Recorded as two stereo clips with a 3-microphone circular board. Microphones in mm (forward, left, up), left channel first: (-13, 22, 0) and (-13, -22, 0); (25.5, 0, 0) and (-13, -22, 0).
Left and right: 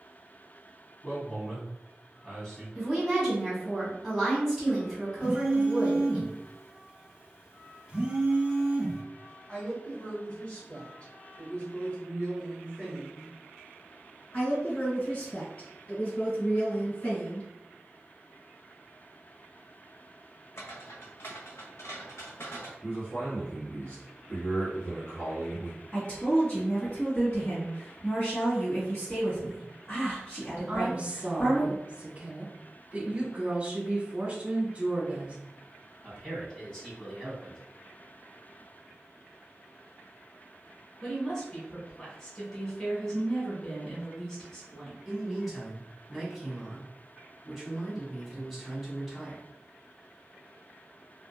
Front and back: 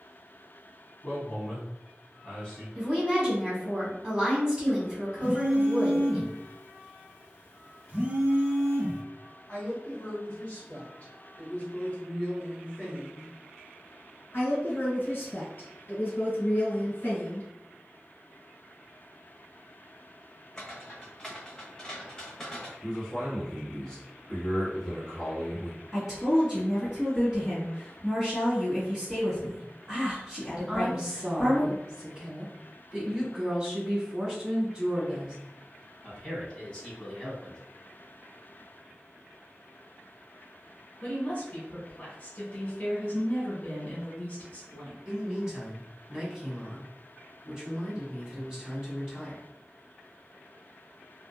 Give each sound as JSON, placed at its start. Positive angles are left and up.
{"t": 1.0, "sound": "a man speaking", "azimuth_deg": 60, "distance_m": 1.3}
{"t": 2.8, "sound": "a woman speaking", "azimuth_deg": 175, "distance_m": 1.4}
{"t": 5.2, "sound": "a phone buzzing", "azimuth_deg": -140, "distance_m": 0.6}
{"t": 9.5, "sound": "a woman speaking", "azimuth_deg": 65, "distance_m": 1.8}
{"t": 14.3, "sound": "a woman speaking", "azimuth_deg": 55, "distance_m": 1.8}
{"t": 20.6, "sound": "footsteps", "azimuth_deg": 105, "distance_m": 0.6}
{"t": 22.8, "sound": "a man speaking", "azimuth_deg": 110, "distance_m": 2.0}
{"t": 25.9, "sound": "a woman speaking", "azimuth_deg": 125, "distance_m": 1.6}
{"t": 30.7, "sound": "a woman speaking", "azimuth_deg": -120, "distance_m": 1.5}
{"t": 36.0, "sound": "a man speaking", "azimuth_deg": 50, "distance_m": 1.5}
{"t": 41.0, "sound": "a woman speaking", "azimuth_deg": 25, "distance_m": 1.1}
{"t": 45.0, "sound": "a man speaking", "azimuth_deg": 175, "distance_m": 1.2}